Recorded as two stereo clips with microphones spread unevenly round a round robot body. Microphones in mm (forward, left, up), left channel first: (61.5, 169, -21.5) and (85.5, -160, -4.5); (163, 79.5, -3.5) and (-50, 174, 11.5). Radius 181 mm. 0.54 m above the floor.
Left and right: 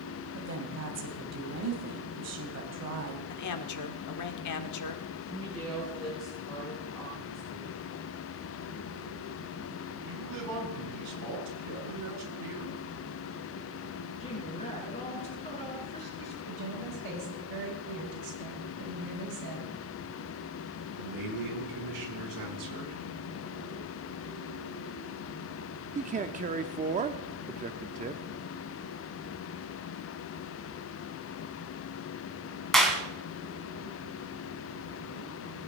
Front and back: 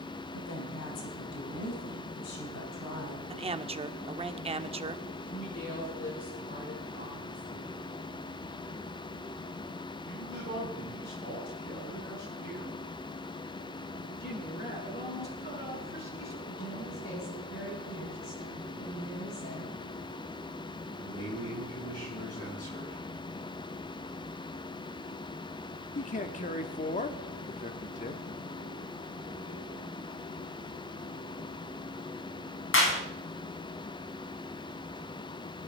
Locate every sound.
0.3 s a woman speaking: 45° right, 3.5 m
3.3 s a man speaking: 90° left, 1.2 m
5.2 s a woman speaking: 5° left, 6.5 m
10.1 s a man speaking: 65° right, 6.5 m
14.2 s a woman speaking: 25° left, 6.5 m
16.5 s a woman speaking: 75° right, 8.5 m
21.0 s a man speaking: 70° right, 6 m
25.9 s a man speaking: 30° right, 0.7 m
32.7 s a clap: 5° left, 4 m